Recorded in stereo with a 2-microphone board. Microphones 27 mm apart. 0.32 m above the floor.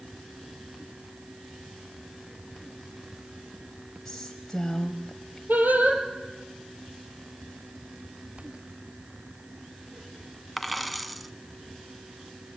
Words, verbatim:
Stealth.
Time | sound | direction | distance
4.0 | a woman speaking | 15° left (ahead or behind) | 1.7 m
5.5 | singing | 85° right | 3.5 m
10.6 | a dropped coin | 5° left (ahead or behind) | 1.0 m